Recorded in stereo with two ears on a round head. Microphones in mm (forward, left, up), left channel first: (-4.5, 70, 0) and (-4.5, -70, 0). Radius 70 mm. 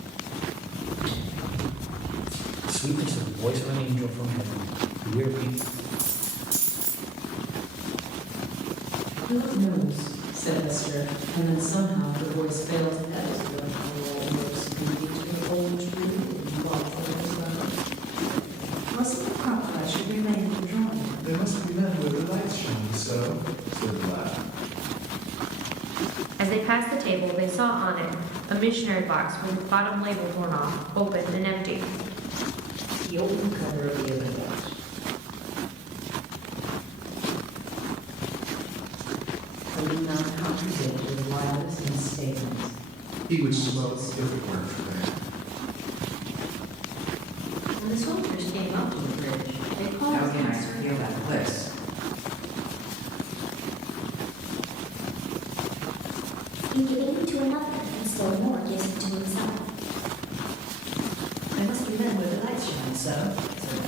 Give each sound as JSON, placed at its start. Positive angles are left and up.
{"t": 0.8, "sound": "chewing", "side_deg": 75, "distance_m": 1.7}
{"t": 2.6, "sound": "a man speaking", "side_deg": -5, "distance_m": 0.5}
{"t": 5.6, "sound": "a dropped coin", "side_deg": -15, "distance_m": 0.7}
{"t": 9.3, "sound": "a woman speaking", "side_deg": 85, "distance_m": 1.7}
{"t": 13.1, "sound": "a woman speaking", "side_deg": 75, "distance_m": 1.1}
{"t": 18.9, "sound": "a woman speaking", "side_deg": -20, "distance_m": 0.8}
{"t": 21.2, "sound": "a man speaking", "side_deg": 70, "distance_m": 1.6}
{"t": 26.4, "sound": "a woman speaking", "side_deg": -80, "distance_m": 0.5}
{"t": 33.1, "sound": "a man speaking", "side_deg": -35, "distance_m": 0.7}
{"t": 39.7, "sound": "a woman speaking", "side_deg": 25, "distance_m": 1.2}
{"t": 43.3, "sound": "a man speaking", "side_deg": -50, "distance_m": 1.0}
{"t": 47.8, "sound": "a woman speaking", "side_deg": 65, "distance_m": 0.9}
{"t": 50.1, "sound": "a man speaking", "side_deg": 55, "distance_m": 1.6}
{"t": 56.7, "sound": "a woman speaking", "side_deg": 75, "distance_m": 0.8}
{"t": 61.6, "sound": "a man speaking", "side_deg": -40, "distance_m": 0.8}